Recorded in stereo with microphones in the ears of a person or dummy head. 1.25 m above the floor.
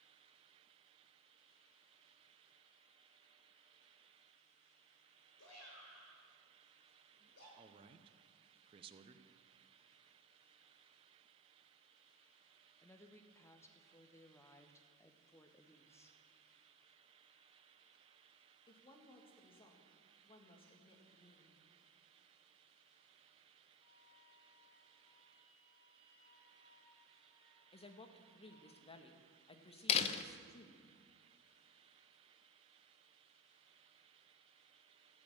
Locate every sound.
5.4 s a shout: 85° left, 5 m; by 7.5 s 75° left (ahead or behind), 6 m
7.6 s a man speaking: 25° right (ahead or behind), 0.5 m
12.8 s a woman speaking: 15° left (ahead or behind), 1.0 m
18.7 s a woman speaking: 25° left (ahead or behind), 1.8 m
23.8 s a flute: 70° left (ahead or behind), 5 m
27.7 s a woman speaking: 30° left (ahead or behind), 1.0 m
29.9 s a door slam: 35° left (ahead or behind), 0.6 m